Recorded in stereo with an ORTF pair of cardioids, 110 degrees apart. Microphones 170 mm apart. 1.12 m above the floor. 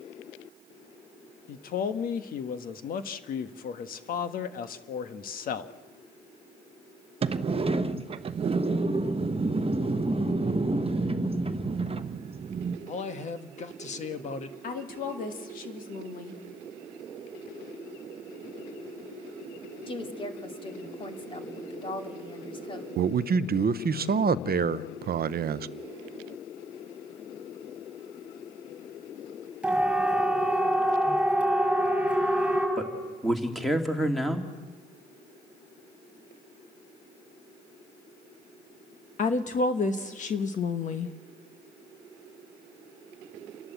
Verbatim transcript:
He told me he was as much grieved for his father as for himself. All I have got to say about it. Added to all this, she was lonely. Jimmy Scarecrow stood in the corn stubble with the doll baby under his coat. What would you do if you saw a bear? Pod asked. But would he care for her now? Added to all this, she was lonely.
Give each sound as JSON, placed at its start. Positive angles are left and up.
{"t": 1.5, "sound": "a man speaking", "azimuth_deg": 55, "distance_m": 1.4}
{"t": 7.2, "sound": "a sliding door", "azimuth_deg": -35, "distance_m": 0.9}
{"t": 12.9, "sound": "a man speaking", "azimuth_deg": 45, "distance_m": 1.8}
{"t": 14.6, "sound": "a woman speaking", "azimuth_deg": 55, "distance_m": 2.5}
{"t": 19.9, "sound": "a woman speaking", "azimuth_deg": 30, "distance_m": 2.5}
{"t": 23.0, "sound": "a man speaking", "azimuth_deg": -70, "distance_m": 0.5}
{"t": 29.6, "sound": "a siren", "azimuth_deg": -5, "distance_m": 7.0}
{"t": 32.8, "sound": "a man speaking", "azimuth_deg": 0, "distance_m": 2.5}
{"t": 39.2, "sound": "a woman speaking", "azimuth_deg": 45, "distance_m": 1.1}